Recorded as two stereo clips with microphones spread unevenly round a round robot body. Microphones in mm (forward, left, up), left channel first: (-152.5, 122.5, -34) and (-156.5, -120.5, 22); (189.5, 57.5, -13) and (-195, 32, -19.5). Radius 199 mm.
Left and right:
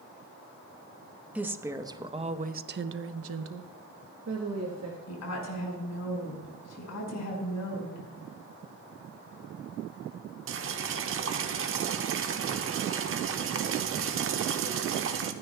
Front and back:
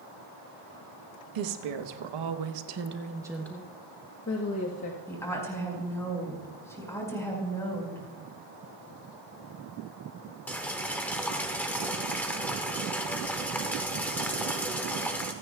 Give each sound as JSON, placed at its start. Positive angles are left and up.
{"t": 1.4, "sound": "a woman speaking", "azimuth_deg": 180, "distance_m": 1.4}
{"t": 5.1, "sound": "a woman speaking", "azimuth_deg": 85, "distance_m": 5.5}
{"t": 10.5, "sound": "boiling", "azimuth_deg": -80, "distance_m": 0.8}